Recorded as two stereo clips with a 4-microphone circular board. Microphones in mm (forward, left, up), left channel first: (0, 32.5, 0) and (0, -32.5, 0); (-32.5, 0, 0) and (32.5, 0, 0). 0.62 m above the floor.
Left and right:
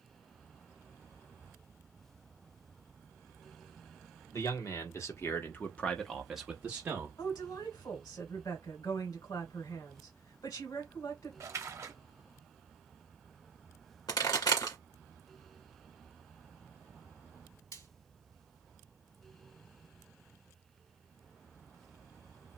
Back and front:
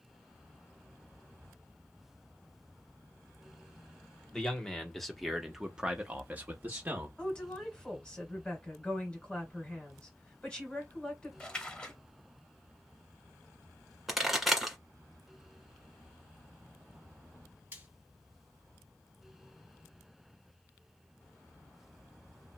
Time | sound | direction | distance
4.3 | a man speaking | 100° left | 1.2 m
7.2 | a woman speaking | 105° left | 1.9 m
11.4 | a splash | 110° right | 0.9 m
14.1 | a pop | 85° left | 1.6 m
17.7 | frying | 60° left | 2 m